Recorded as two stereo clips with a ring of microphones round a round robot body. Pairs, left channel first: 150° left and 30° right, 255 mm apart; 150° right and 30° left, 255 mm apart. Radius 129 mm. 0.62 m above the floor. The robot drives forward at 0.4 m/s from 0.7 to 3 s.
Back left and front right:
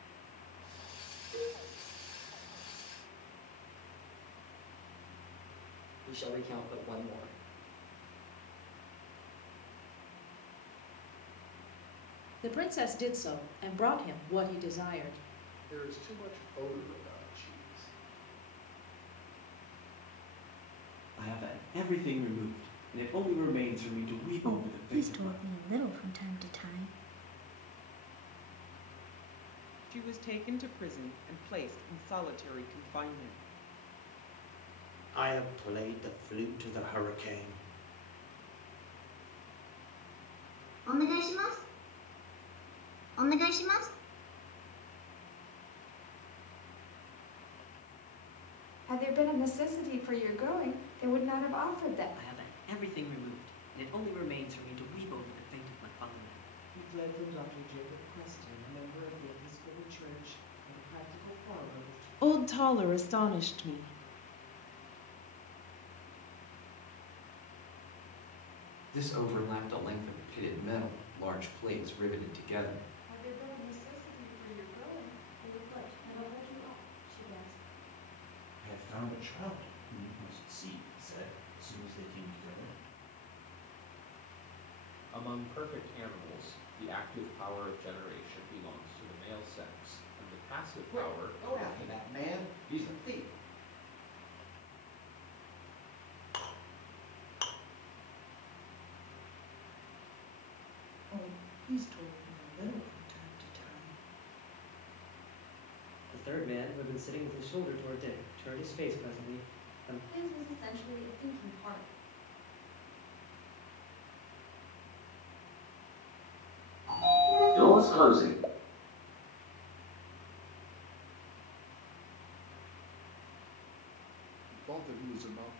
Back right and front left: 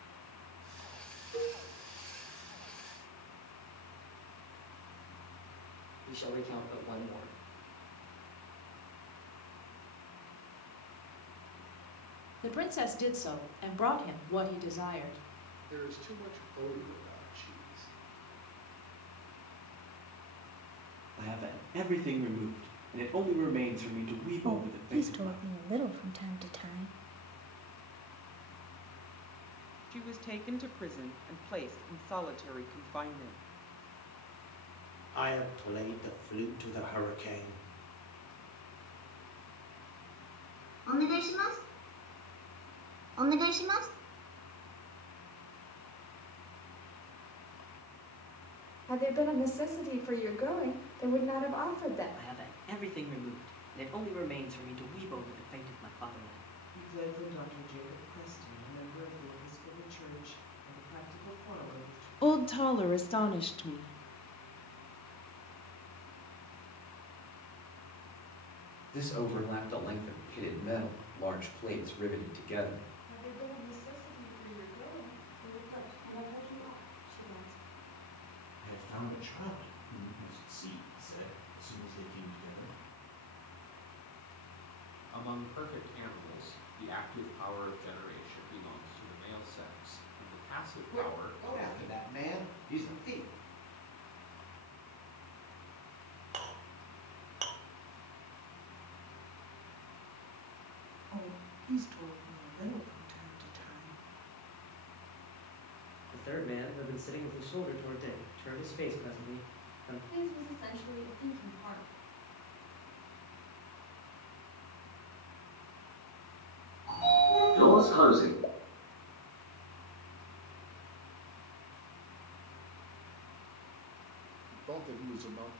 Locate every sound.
1.3 s a cowbell: 140° right, 1.7 m
6.1 s a man speaking: 160° right, 2.5 m
12.4 s a woman speaking: 155° right, 1.3 m
15.7 s a man speaking: 70° left, 2.5 m
21.2 s a man speaking: 85° left, 1.3 m
24.4 s a woman speaking: 25° right, 0.7 m
29.9 s a woman speaking: 125° left, 0.8 m
35.1 s a man speaking: 165° right, 2 m
40.9 s a woman speaking: 125° right, 1.7 m
43.2 s a woman speaking: 100° left, 1.1 m
48.9 s a woman speaking: 130° left, 2 m
52.2 s a man speaking: 125° left, 1.6 m
56.7 s a woman speaking: 160° right, 6 m
62.2 s a woman speaking: 170° left, 0.7 m
68.9 s a man speaking: 150° left, 2.5 m
73.1 s a woman speaking: 165° left, 3 m
75.7 s a woman speaking: 150° right, 5.5 m
78.6 s a man speaking: 150° right, 5.5 m
85.1 s a man speaking: 135° right, 4 m
90.9 s a man speaking: 135° right, 4 m
96.3 s a clink: 95° left, 1.4 m
101.1 s a woman speaking: 40° left, 2.5 m
106.1 s a man speaking: 160° right, 1.5 m
110.1 s a woman speaking: 160° right, 5 m
116.9 s a sliding door: 140° right, 5 m
118.4 s a pop: 125° right, 0.9 m
124.5 s a man speaking: straight ahead, 0.8 m